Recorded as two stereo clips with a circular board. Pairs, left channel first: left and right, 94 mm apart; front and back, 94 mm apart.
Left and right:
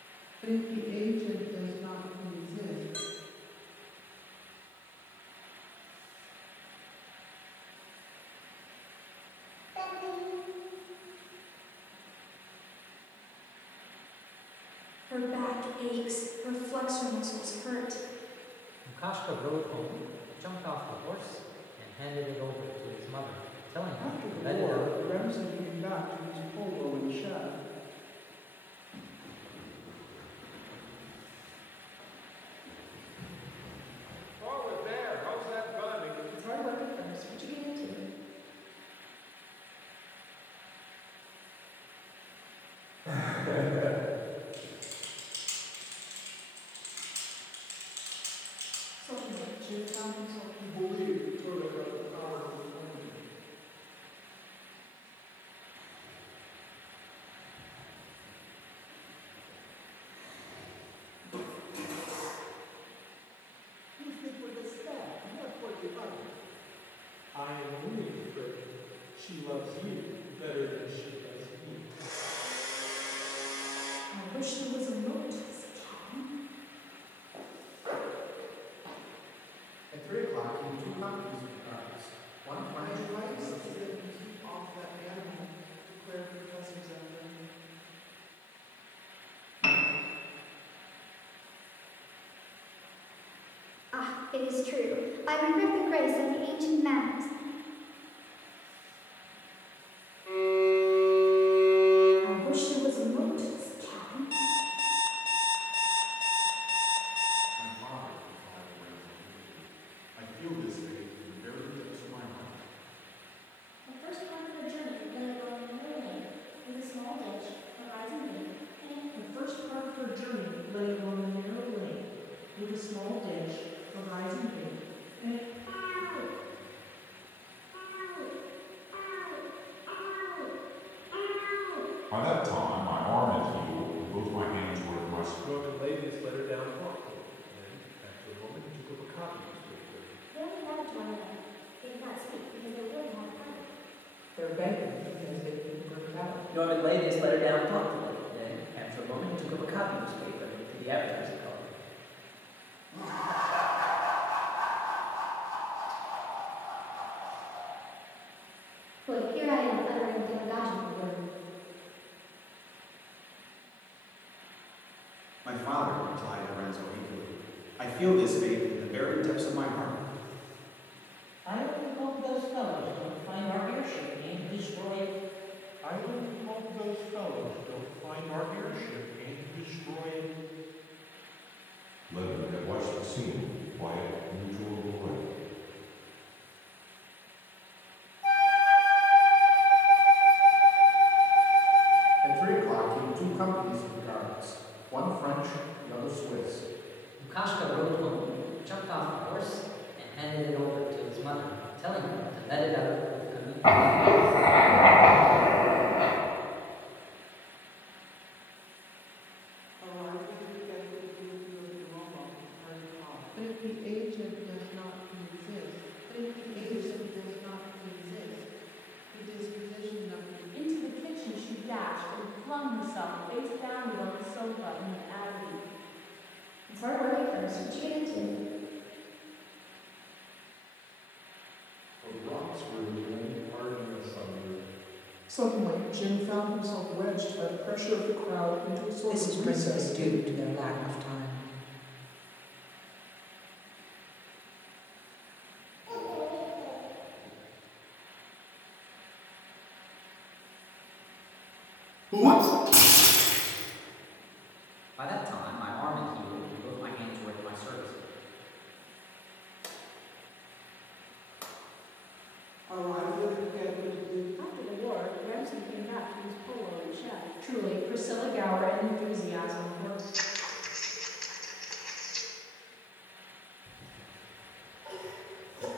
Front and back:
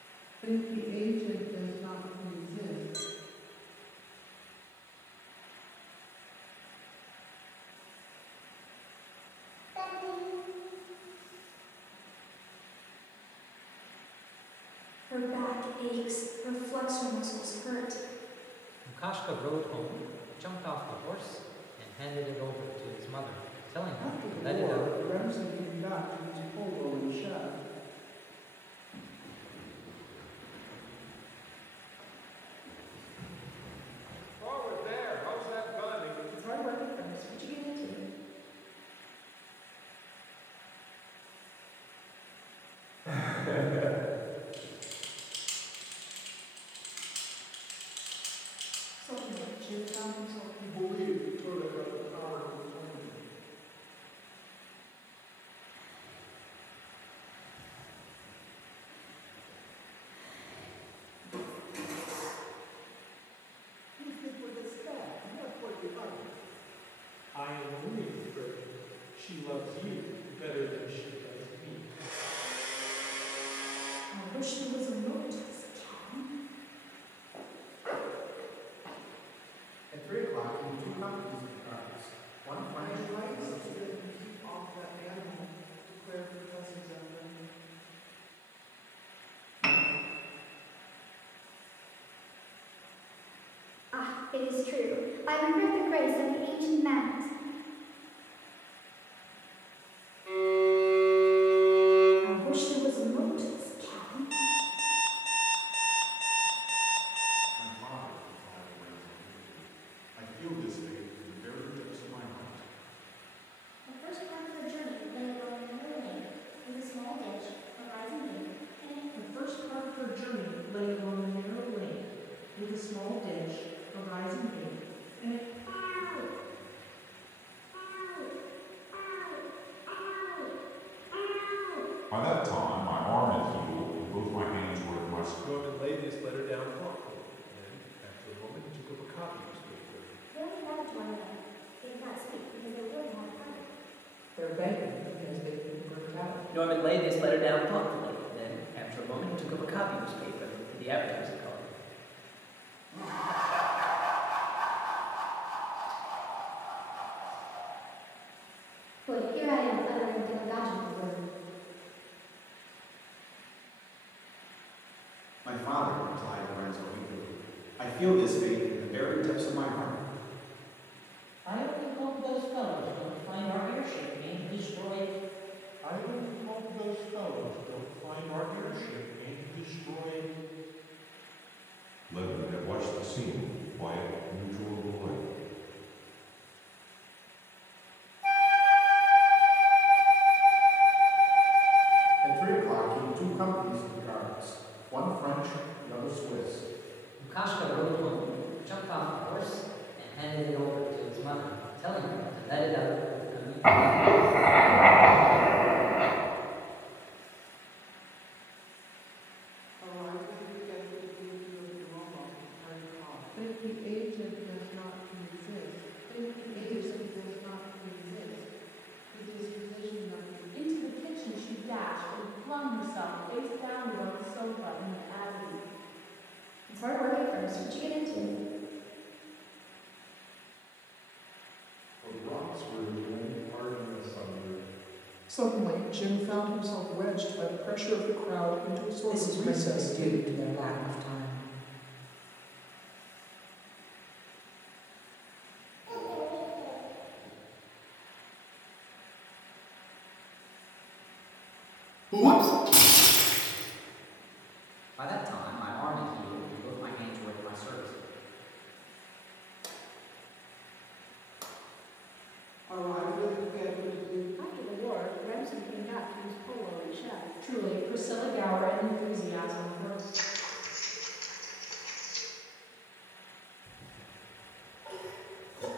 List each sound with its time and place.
0.4 s a woman speaking: straight ahead, 1.2 m; by 2.8 s 70° left, 2 m
2.9 s a clink: 25° left, 0.6 m
9.8 s a child speaking: 125° left, 1.2 m
15.1 s a woman speaking: 10° left, 1.5 m
18.9 s a man speaking: 80° right, 0.9 m
24.0 s a woman speaking: 155° left, 1.0 m
28.9 s footsteps: 5° right, 1.3 m; by 34.3 s 85° left, 3 m
34.4 s a woman speaking: 35° right, 0.9 m
36.3 s a woman speaking: 40° right, 0.9 m
43.0 s laughter: 75° right, 1.4 m
44.5 s typing on a keyboard: 90° right, 1.6 m
49.0 s a woman speaking: 100° left, 2 m
50.6 s a woman speaking: 75° left, 1.6 m
55.8 s whispering: 110° right, 1.1 m
61.2 s crushing: 90° left, 1.7 m
64.0 s a man speaking: 150° left, 1.3 m
67.3 s a woman speaking: 55° right, 1.6 m
71.9 s a blender: 115° left, 0.9 m
74.1 s a woman speaking: 140° left, 1.3 m
77.3 s a zipper: 65° right, 1.0 m
79.9 s a man speaking: 60° left, 2 m
82.8 s a woman speaking: 10° right, 1.4 m
89.6 s a piano: 90° left, 0.7 m
93.9 s a woman speaking: 175° right, 1.0 m
100.3 s a violin: 85° left, 1.3 m
102.2 s a woman speaking: 55° left, 1.0 m
104.3 s an alarm clock: 85° right, 0.8 m
107.6 s a man speaking: 100° left, 1.0 m
113.9 s a woman speaking: 85° left, 1.8 m
119.2 s a woman speaking: 55° right, 1.7 m
125.5 s a cat meowing: 50° left, 1.2 m
132.1 s a man speaking: 45° right, 2.0 m
135.4 s a man speaking: 100° right, 1.0 m
140.3 s a woman speaking: 40° left, 1.5 m
144.4 s a woman speaking: 140° left, 1.5 m
146.5 s a man speaking: 45° right, 1.4 m
152.9 s laughter: 95° left, 1.5 m
159.1 s a woman speaking: 25° right, 1.1 m
165.4 s a man speaking: straight ahead, 1.7 m
171.4 s a man speaking: 140° left, 1.7 m
175.8 s a man speaking: 160° left, 1.3 m
182.1 s a man speaking: 80° right, 1.2 m
188.2 s a flute: 95° left, 1.0 m
192.2 s a man speaking: 130° left, 1.1 m
197.2 s a man speaking: straight ahead, 1.5 m
203.6 s writing: 75° left, 0.8 m
209.8 s a woman speaking: 105° left, 1.1 m
213.4 s a woman speaking: 20° left, 0.9 m
216.1 s a woman speaking: straight ahead, 1.3 m
220.5 s a woman speaking: 145° left, 1.8 m
226.7 s a woman speaking: 90° left, 1.2 m
232.0 s a man speaking: 5° right, 1.6 m
235.3 s a woman speaking: 100° right, 0.9 m
239.1 s a woman speaking: 10° left, 1.1 m
245.8 s a child speaking: 30° left, 2 m
252.1 s breaking glass: 30° right, 0.8 m
255.0 s a man speaking: 25° left, 1.3 m
259.6 s a drawer: 160° left, 0.9 m
262.7 s a woman speaking: 15° right, 2.0 m
264.4 s a woman speaking: 60° left, 0.9 m
267.4 s a woman speaking: 10° left, 1.8 m
270.0 s scissors: 5° left, 0.7 m
273.7 s a toilet flushing: 35° right, 1.3 m